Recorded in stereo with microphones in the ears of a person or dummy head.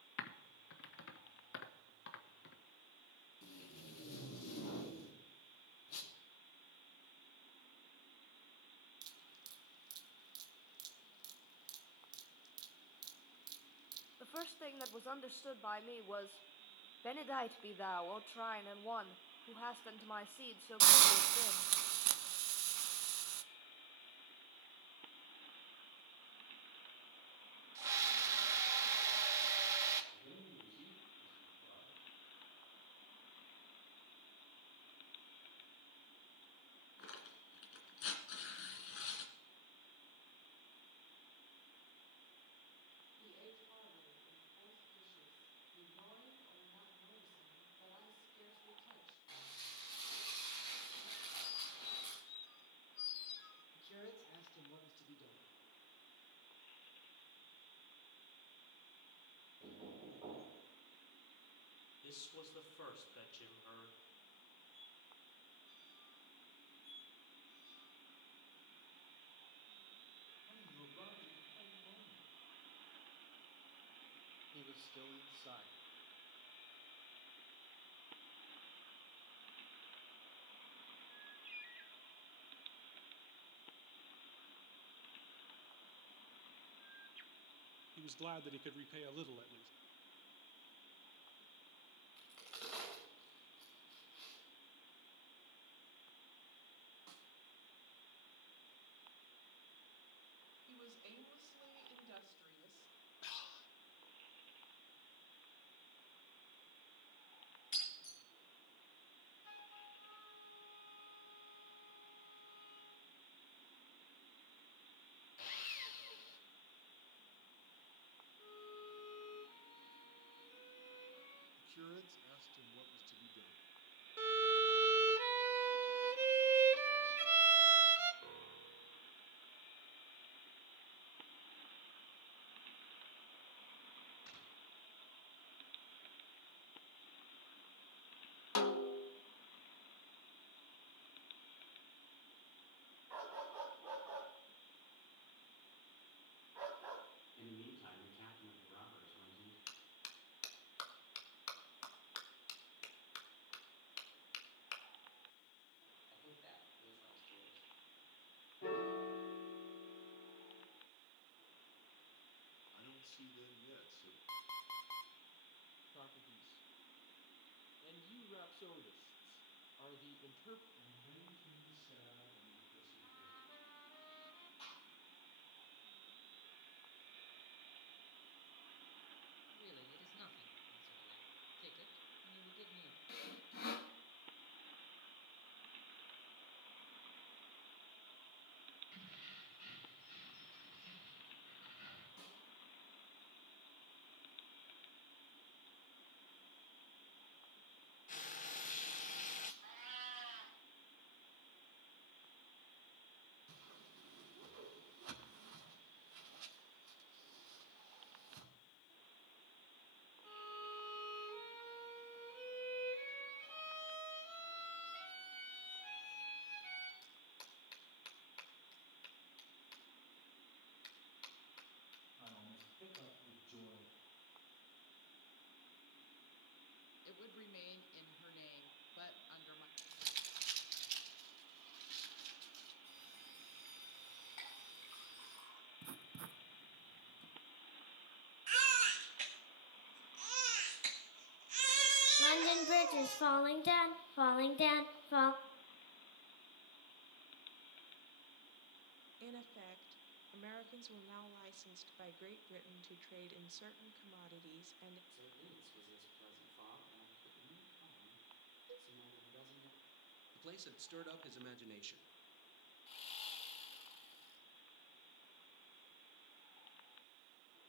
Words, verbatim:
The first thing that was understood by me was, Benedight be thou, O Trine, and one who hast unto my seed so courteous been. Jarrett's asked him what was to be done. This was the first that Jim heard. He was still inside. He was glad that he could repay a little, at least. He was aimlessly industrious. Curates asked him what was to be done. In the meantime, the captain of the robbers went in. I don't see them yet, so. Socrates. And you rhapsodists are the interp- Really, it is nothing, answered the lad. Take it, and you will give me it. Pick up with joy. It would remain in her name, but under my... London Bridge is falling down, falling down, fall... In effect, Americans were now licensed by Great Britain to trade in certain commodities and... So this was this pleasant fog, and I couldn't come. Someone who doesn't know. The place had stirred up his imagination.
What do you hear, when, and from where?
0.2 s typing on a keyboard: 60° left (ahead or behind), 1.2 m
3.4 s tape being pulled: 70° left (ahead or behind), 2.5 m
9.0 s dripping: 25° right (ahead or behind), 1.3 m
14.2 s a woman speaking: 15° left (ahead or behind), 0.6 m
20.8 s a hiss: 75° right (ahead or behind), 0.8 m
27.8 s a scream: 20° right (ahead or behind), 3 m
30.1 s a man speaking: 50° left (ahead or behind), 7 m
37.0 s tearing paper: 60° left (ahead or behind), 2.5 m
43.2 s a woman speaking: 35° left (ahead or behind), 9 m
49.3 s dishes clattering: 30° left (ahead or behind), 7 m
51.1 s a squeak: 75° left (ahead or behind), 0.7 m
53.7 s a man speaking: 55° left (ahead or behind), 3 m
59.6 s knocking: 20° right (ahead or behind), 3.5 m
62.0 s a man speaking: 75° left (ahead or behind), 2.5 m
64.7 s a squeak: 55° left (ahead or behind), 6.5 m
70.5 s a man speaking: 20° left (ahead or behind), 6 m
74.5 s a man speaking: 15° right (ahead or behind), 1.8 m
81.1 s a bird: 10° right (ahead or behind), 0.9 m
88.0 s a man speaking: 30° right (ahead or behind), 0.5 m
92.2 s a crack: 10° left (ahead or behind), 7.5 m
97.1 s a snare drum: 65° right (ahead or behind), 1.3 m
100.7 s a woman speaking: 85° right, 4.5 m
103.2 s breathing: 55° left (ahead or behind), 0.7 m
107.7 s breaking glass: 45° left (ahead or behind), 6 m
109.4 s a flute: 55° left (ahead or behind), 3 m
115.4 s sawing: 35° left (ahead or behind), 1.2 m
118.4 s a violin: 35° left (ahead or behind), 1.6 m
121.6 s a man speaking: 75° right (ahead or behind), 1.1 m
124.2 s a violin: 15° right (ahead or behind), 0.6 m
128.2 s a piano: 50° right (ahead or behind), 1.3 m
134.3 s snoring: 65° left (ahead or behind), 5.5 m
138.6 s a snare drum: 80° left, 1.1 m
143.1 s a dog barking: 5° right (ahead or behind), 3 m
147.4 s a man speaking: 35° left (ahead or behind), 4 m
149.7 s a clap: 65° left (ahead or behind), 1.5 m
156.1 s a man speaking: 5° left (ahead or behind), 7.5 m
158.6 s a piano: 45° left (ahead or behind), 2 m
162.7 s a man speaking: 85° left, 1.7 m
164.3 s an alarm clock: 20° left (ahead or behind), 0.5 m
165.9 s a man speaking: 25° left (ahead or behind), 1.5 m
170.8 s a man speaking: 40° left (ahead or behind), 8 m
173.0 s a trumpet: 20° left (ahead or behind), 3.5 m
174.6 s a gunshot: 35° left (ahead or behind), 5.5 m
179.5 s a man speaking: 50° left (ahead or behind), 1.7 m
183.1 s sawing: 45° left (ahead or behind), 0.8 m
188.9 s keys jangling: 55° left (ahead or behind), 5.5 m
192.2 s a snare drum: 65° left (ahead or behind), 5 m
198.1 s frying: 45° left (ahead or behind), 0.8 m
199.6 s a cat meowing: 30° right (ahead or behind), 2.5 m
203.5 s a whoosh: 80° right, 2.5 m
210.2 s a violin: 20° left (ahead or behind), 4.5 m
217.0 s a clap: 20° left (ahead or behind), 2.5 m
222.2 s a man speaking: 5° right (ahead or behind), 5 m
227.1 s a woman speaking: 65° left (ahead or behind), 0.8 m
229.8 s crumpling: 55° right (ahead or behind), 3 m
232.8 s a bell: 5° right (ahead or behind), 4.5 m
234.4 s a clink: 70° left (ahead or behind), 4.5 m
235.8 s writing: 55° right (ahead or behind), 0.7 m
238.5 s a baby crying: 30° right (ahead or behind), 1.8 m
242.2 s singing: 45° left (ahead or behind), 0.8 m
249.2 s a woman speaking: 55° right (ahead or behind), 0.9 m
255.1 s a man speaking: 45° right (ahead or behind), 3.5 m
258.7 s a cowbell: 65° right (ahead or behind), 1.1 m
260.4 s a man speaking: 65° right (ahead or behind), 1.0 m
262.9 s sawing: 30° left (ahead or behind), 0.6 m